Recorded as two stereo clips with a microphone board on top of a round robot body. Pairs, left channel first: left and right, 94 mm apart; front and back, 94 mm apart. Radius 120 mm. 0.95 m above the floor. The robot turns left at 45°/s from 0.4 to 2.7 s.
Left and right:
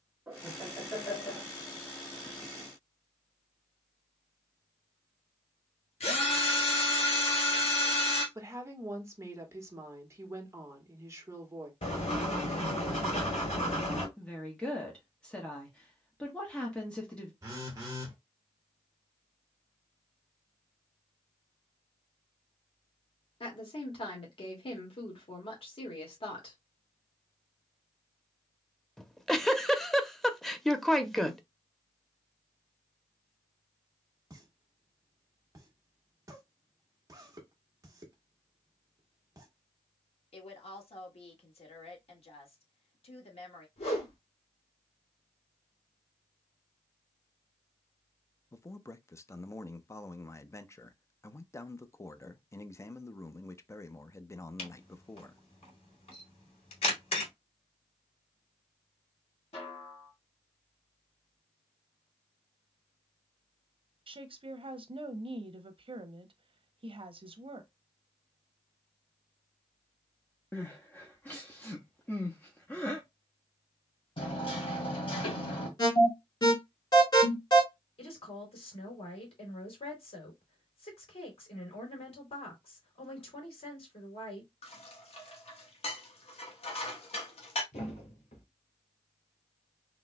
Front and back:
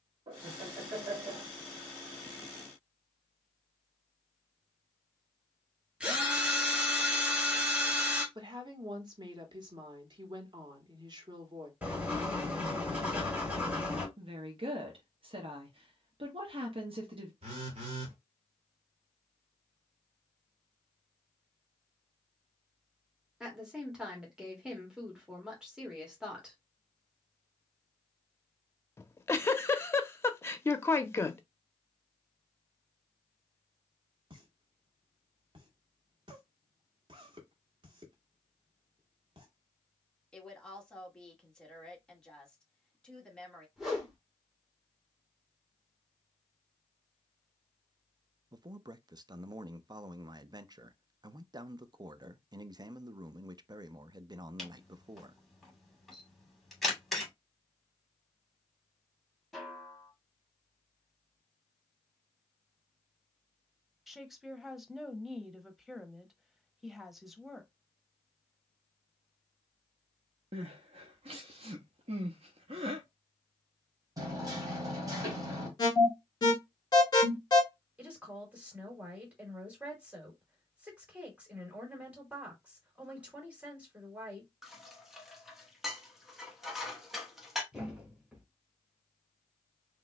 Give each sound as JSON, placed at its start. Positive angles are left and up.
{"t": 0.3, "sound": "laughter", "azimuth_deg": -165, "distance_m": 1.8}
{"t": 6.0, "sound": "a drill", "azimuth_deg": 100, "distance_m": 1.3}
{"t": 8.3, "sound": "a woman speaking", "azimuth_deg": -145, "distance_m": 1.4}
{"t": 11.8, "sound": "writing", "azimuth_deg": 105, "distance_m": 2.5}
{"t": 14.2, "sound": "a woman speaking", "azimuth_deg": 170, "distance_m": 1.1}
{"t": 17.4, "sound": "a phone buzzing", "azimuth_deg": -150, "distance_m": 1.2}
{"t": 23.4, "sound": "a woman speaking", "azimuth_deg": 100, "distance_m": 1.6}
{"t": 29.0, "sound": "a giggle", "azimuth_deg": 5, "distance_m": 0.8}
{"t": 34.3, "sound": "a pop", "azimuth_deg": -145, "distance_m": 1.4}
{"t": 40.3, "sound": "a woman speaking", "azimuth_deg": 80, "distance_m": 1.4}
{"t": 43.8, "sound": "a whoosh", "azimuth_deg": 95, "distance_m": 1.3}
{"t": 48.5, "sound": "a man speaking", "azimuth_deg": 145, "distance_m": 0.6}
{"t": 54.6, "sound": "a camera shutter", "azimuth_deg": 90, "distance_m": 2.5}
{"t": 59.5, "sound": "a snare drum", "azimuth_deg": 90, "distance_m": 2.0}
{"t": 64.1, "sound": "a woman speaking", "azimuth_deg": -90, "distance_m": 0.9}
{"t": 70.5, "sound": "crying", "azimuth_deg": 165, "distance_m": 0.5}
{"t": 74.2, "sound": "hammering", "azimuth_deg": 130, "distance_m": 1.3}
{"t": 75.8, "sound": "an alarm", "azimuth_deg": 50, "distance_m": 1.9}
{"t": 78.0, "sound": "a woman speaking", "azimuth_deg": 105, "distance_m": 2.5}
{"t": 84.6, "sound": "dishes clattering", "azimuth_deg": 95, "distance_m": 1.1}
{"t": 87.7, "sound": "a thud", "azimuth_deg": 100, "distance_m": 1.0}